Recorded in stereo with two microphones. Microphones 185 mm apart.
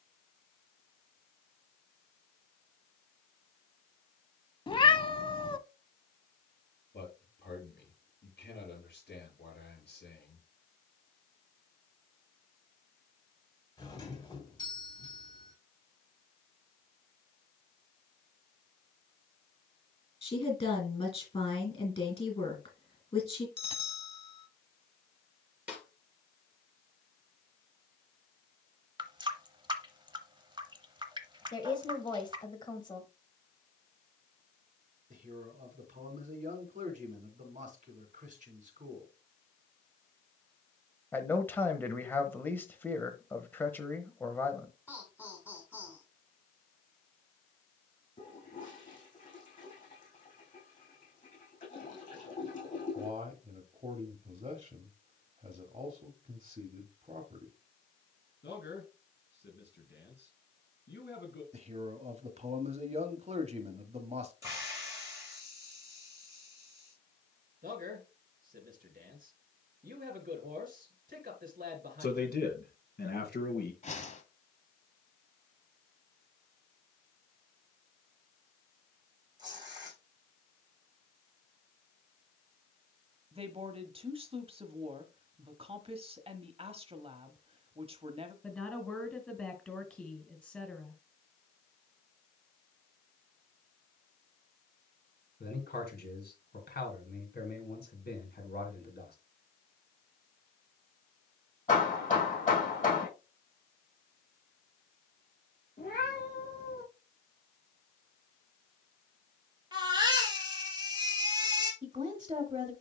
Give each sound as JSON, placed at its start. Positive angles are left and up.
{"t": 4.7, "sound": "a cat meowing", "side_deg": 25, "distance_m": 0.6}
{"t": 6.9, "sound": "a man speaking", "side_deg": 65, "distance_m": 5.0}
{"t": 13.8, "sound": "a doorbell", "side_deg": 20, "distance_m": 2.5}
{"t": 20.2, "sound": "a woman speaking", "side_deg": 30, "distance_m": 3.5}
{"t": 23.6, "sound": "a bell", "side_deg": 30, "distance_m": 0.6}
{"t": 25.7, "sound": "a snare drum", "side_deg": -10, "distance_m": 3.0}
{"t": 29.0, "sound": "a running tap", "side_deg": -25, "distance_m": 0.7}
{"t": 31.5, "sound": "a woman speaking", "side_deg": 25, "distance_m": 1.3}
{"t": 35.1, "sound": "a man speaking", "side_deg": -45, "distance_m": 2.5}
{"t": 41.1, "sound": "a man speaking", "side_deg": 10, "distance_m": 1.1}
{"t": 44.9, "sound": "laughter", "side_deg": 15, "distance_m": 1.7}
{"t": 48.2, "sound": "a toilet flushing", "side_deg": 45, "distance_m": 5.0}
{"t": 53.0, "sound": "a man speaking", "side_deg": -35, "distance_m": 1.2}
{"t": 58.4, "sound": "a man speaking", "side_deg": 70, "distance_m": 3.5}
{"t": 61.5, "sound": "a man speaking", "side_deg": -35, "distance_m": 1.1}
{"t": 64.4, "sound": "a hiss", "side_deg": -20, "distance_m": 4.0}
{"t": 67.6, "sound": "a man speaking", "side_deg": -50, "distance_m": 3.5}
{"t": 72.0, "sound": "a man speaking", "side_deg": 60, "distance_m": 2.5}
{"t": 73.8, "sound": "a whoosh", "side_deg": 40, "distance_m": 1.2}
{"t": 79.4, "sound": "tearing paper", "side_deg": -20, "distance_m": 4.0}
{"t": 83.3, "sound": "a woman speaking", "side_deg": -30, "distance_m": 1.1}
{"t": 88.4, "sound": "a woman speaking", "side_deg": 5, "distance_m": 2.0}
{"t": 95.4, "sound": "a man speaking", "side_deg": 60, "distance_m": 2.5}
{"t": 101.7, "sound": "hammering", "side_deg": 45, "distance_m": 5.0}
{"t": 105.8, "sound": "a cat meowing", "side_deg": 60, "distance_m": 5.5}
{"t": 109.7, "sound": "a baby crying", "side_deg": -25, "distance_m": 2.0}
{"t": 111.8, "sound": "a woman speaking", "side_deg": -30, "distance_m": 1.4}